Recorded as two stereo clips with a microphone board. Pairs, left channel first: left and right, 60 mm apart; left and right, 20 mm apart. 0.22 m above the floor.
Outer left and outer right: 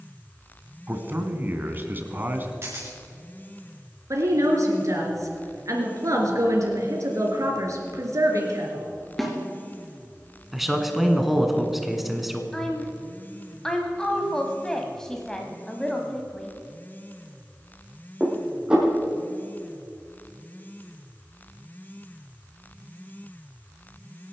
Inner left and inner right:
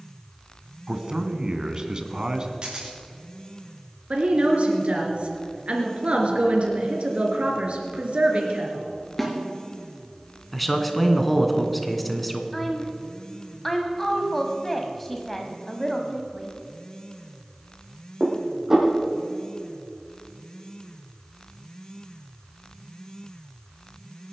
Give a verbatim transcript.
For thirty years his eyes... But he knows who does, and the plums go into the Hitselville Croppers' preserving kettle. I shall explain the whole of Hope's case to Mister I'm... I'm awful sick, she said, a little thickly.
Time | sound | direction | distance
0.9 | a man speaking | 35° right (ahead or behind) | 1.9 m
2.6 | a camera shutter | 40° right (ahead or behind) | 5.5 m
4.1 | a woman speaking | 60° right (ahead or behind) | 3 m
9.2 | a snare drum | 5° left (ahead or behind) | 3 m
10.5 | a man speaking | centre (ahead or behind) | 1.9 m
12.5 | a woman speaking | 10° left (ahead or behind) | 1.4 m
18.2 | dishes clattering | 15° right (ahead or behind) | 6 m